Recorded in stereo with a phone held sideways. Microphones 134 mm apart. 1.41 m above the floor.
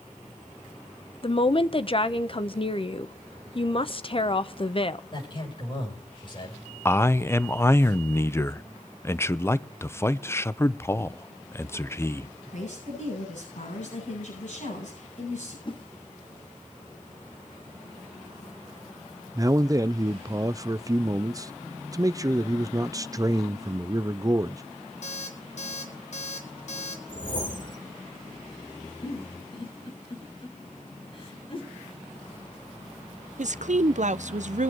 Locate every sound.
1.2 s a woman speaking: 40° left (ahead or behind), 0.8 m
5.1 s a man speaking: 40° left (ahead or behind), 7.5 m
6.8 s a man speaking: 20° left (ahead or behind), 0.7 m
12.5 s a woman speaking: 70° left (ahead or behind), 10 m
15.7 s a whoosh: 40° left (ahead or behind), 0.9 m
19.4 s a man speaking: 25° right (ahead or behind), 0.5 m
25.0 s an alarm clock: 60° left (ahead or behind), 4 m
27.1 s a whoosh: 75° left (ahead or behind), 3 m
29.0 s a giggle: 40° left (ahead or behind), 3.5 m
33.4 s a woman speaking: 65° right (ahead or behind), 0.5 m